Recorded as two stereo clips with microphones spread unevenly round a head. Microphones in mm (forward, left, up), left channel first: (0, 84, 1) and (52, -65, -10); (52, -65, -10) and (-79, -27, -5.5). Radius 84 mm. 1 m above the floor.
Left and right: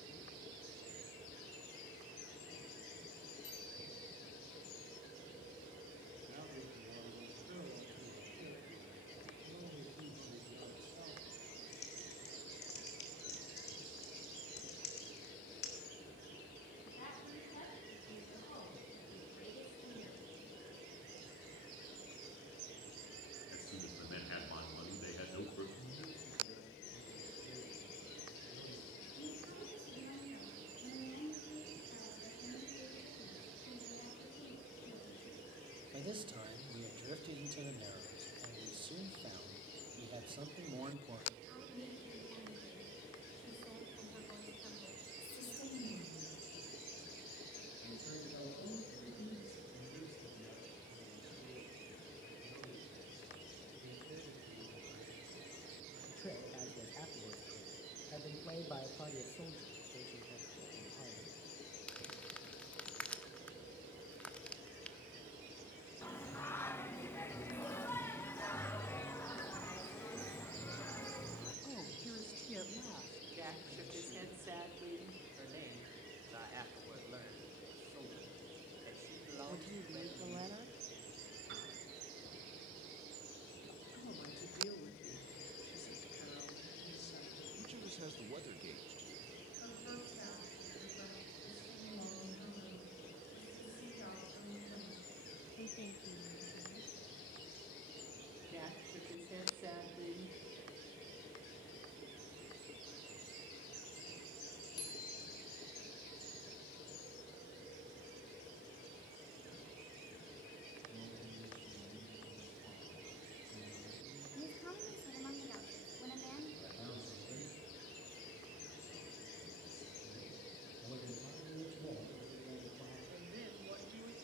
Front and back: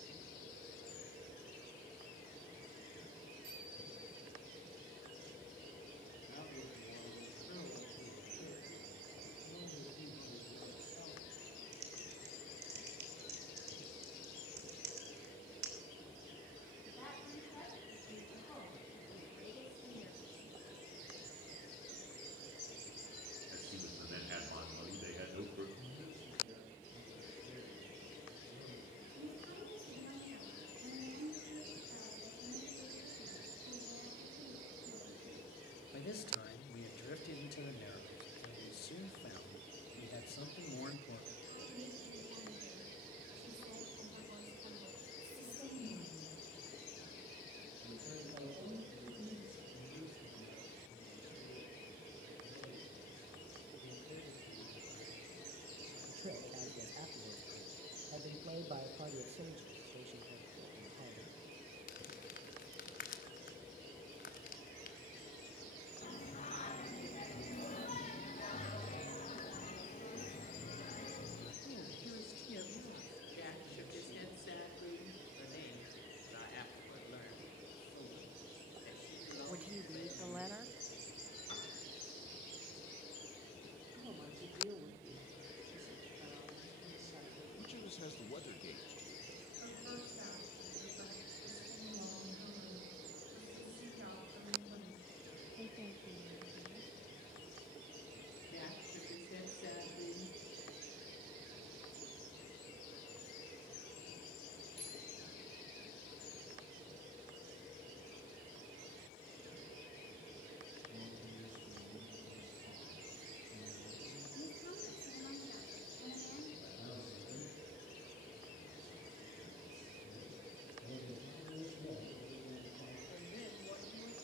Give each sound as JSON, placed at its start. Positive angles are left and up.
{"t": 3.4, "sound": "a bicycle bell", "azimuth_deg": 105, "distance_m": 9.5}
{"t": 6.3, "sound": "a man speaking", "azimuth_deg": -35, "distance_m": 3.0}
{"t": 11.7, "sound": "typing on a keyboard", "azimuth_deg": 145, "distance_m": 3.0}
{"t": 16.9, "sound": "a woman speaking", "azimuth_deg": 70, "distance_m": 8.5}
{"t": 23.5, "sound": "a man speaking", "azimuth_deg": 125, "distance_m": 1.9}
{"t": 25.8, "sound": "a man speaking", "azimuth_deg": 110, "distance_m": 8.0}
{"t": 29.2, "sound": "a woman speaking", "azimuth_deg": 145, "distance_m": 6.0}
{"t": 35.9, "sound": "a man speaking", "azimuth_deg": -10, "distance_m": 1.5}
{"t": 41.5, "sound": "a woman speaking", "azimuth_deg": -160, "distance_m": 3.5}
{"t": 45.2, "sound": "a woman speaking", "azimuth_deg": 65, "distance_m": 4.0}
{"t": 47.8, "sound": "a man speaking", "azimuth_deg": 100, "distance_m": 5.5}
{"t": 49.7, "sound": "a man speaking", "azimuth_deg": 25, "distance_m": 6.0}
{"t": 53.8, "sound": "a man speaking", "azimuth_deg": -45, "distance_m": 4.0}
{"t": 56.1, "sound": "a man speaking", "azimuth_deg": -170, "distance_m": 1.2}
{"t": 61.9, "sound": "crumpling", "azimuth_deg": 25, "distance_m": 1.0}
{"t": 66.0, "sound": "singing", "azimuth_deg": 30, "distance_m": 0.7}
{"t": 71.6, "sound": "a woman speaking", "azimuth_deg": 25, "distance_m": 1.5}
{"t": 73.3, "sound": "a woman speaking", "azimuth_deg": 5, "distance_m": 2.5}
{"t": 75.4, "sound": "a man speaking", "azimuth_deg": 0, "distance_m": 2.5}
{"t": 79.5, "sound": "a woman speaking", "azimuth_deg": -120, "distance_m": 0.5}
{"t": 81.5, "sound": "a piano", "azimuth_deg": -60, "distance_m": 4.5}
{"t": 83.9, "sound": "a woman speaking", "azimuth_deg": 90, "distance_m": 2.0}
{"t": 87.6, "sound": "a man speaking", "azimuth_deg": -35, "distance_m": 0.9}
{"t": 89.6, "sound": "a woman speaking", "azimuth_deg": 145, "distance_m": 7.0}
{"t": 95.6, "sound": "a woman speaking", "azimuth_deg": 90, "distance_m": 0.9}
{"t": 98.5, "sound": "a woman speaking", "azimuth_deg": 5, "distance_m": 2.5}
{"t": 104.8, "sound": "a bicycle bell", "azimuth_deg": 45, "distance_m": 4.5}
{"t": 110.9, "sound": "a man speaking", "azimuth_deg": -170, "distance_m": 5.0}
{"t": 114.3, "sound": "a woman speaking", "azimuth_deg": 30, "distance_m": 2.5}
{"t": 116.6, "sound": "a man speaking", "azimuth_deg": 35, "distance_m": 5.5}
{"t": 123.1, "sound": "a woman speaking", "azimuth_deg": -45, "distance_m": 2.0}